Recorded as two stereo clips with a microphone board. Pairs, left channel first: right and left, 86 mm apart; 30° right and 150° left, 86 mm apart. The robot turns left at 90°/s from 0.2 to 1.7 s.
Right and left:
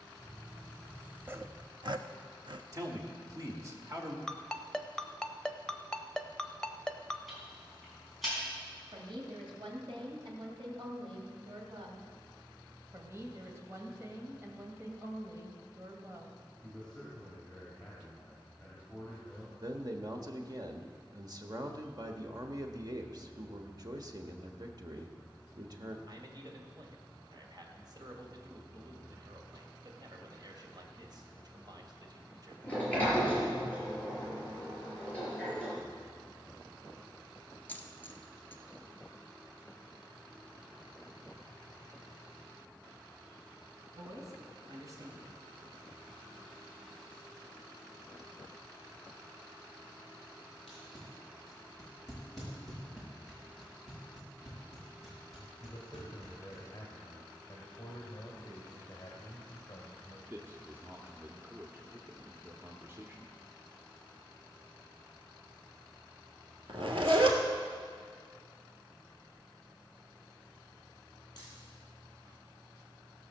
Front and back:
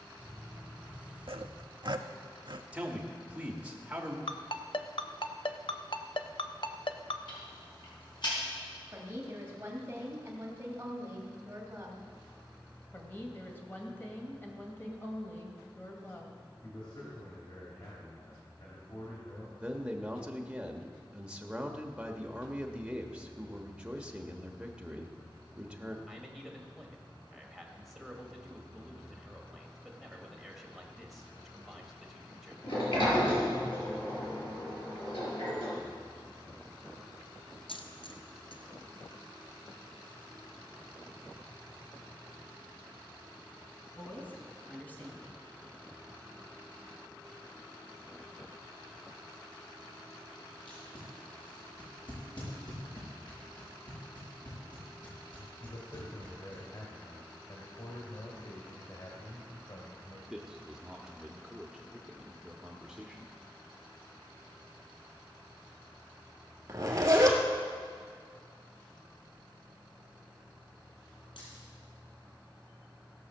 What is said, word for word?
Tell me, please, how to... For me, there is one thing and one thing only, your love. For me, there is one thing and one thing only, your love. He was certainly a very happy man, and afforded no... Then they mounted again, and surrounded by the army of the apes who were rejoicing in their victory, returned... I am indeed of employment. I have had considerable to do with balloons and aeroplanes, but never with an airship like this, which combines the two features. Boys, understand. This does not commit courage etiquette into a conversation.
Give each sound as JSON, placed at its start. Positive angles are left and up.
{"t": 1.3, "sound": "sawing", "azimuth_deg": 160, "distance_m": 0.6}
{"t": 2.7, "sound": "a man speaking", "azimuth_deg": 80, "distance_m": 1.4}
{"t": 4.3, "sound": "a ringtone", "azimuth_deg": -10, "distance_m": 0.7}
{"t": 7.3, "sound": "ticking", "azimuth_deg": 0, "distance_m": 4.5}
{"t": 8.9, "sound": "a woman speaking", "azimuth_deg": 85, "distance_m": 3.0}
{"t": 12.9, "sound": "a woman speaking", "azimuth_deg": 35, "distance_m": 2.0}
{"t": 16.6, "sound": "a man speaking", "azimuth_deg": -10, "distance_m": 2.5}
{"t": 19.6, "sound": "a man speaking", "azimuth_deg": 75, "distance_m": 1.2}
{"t": 26.1, "sound": "a man speaking", "azimuth_deg": 60, "distance_m": 1.8}
{"t": 32.6, "sound": "a sliding door", "azimuth_deg": -15, "distance_m": 5.0}
{"t": 37.7, "sound": "a dropped coin", "azimuth_deg": -25, "distance_m": 1.0}
{"t": 43.9, "sound": "a woman speaking", "azimuth_deg": 40, "distance_m": 3.0}
{"t": 50.7, "sound": "tape being pulled", "azimuth_deg": 0, "distance_m": 5.5}
{"t": 55.6, "sound": "a man speaking", "azimuth_deg": -40, "distance_m": 2.5}
{"t": 60.3, "sound": "a man speaking", "azimuth_deg": 75, "distance_m": 1.0}
{"t": 66.7, "sound": "a zipper", "azimuth_deg": 95, "distance_m": 1.8}
{"t": 71.4, "sound": "a dropped coin", "azimuth_deg": -45, "distance_m": 5.5}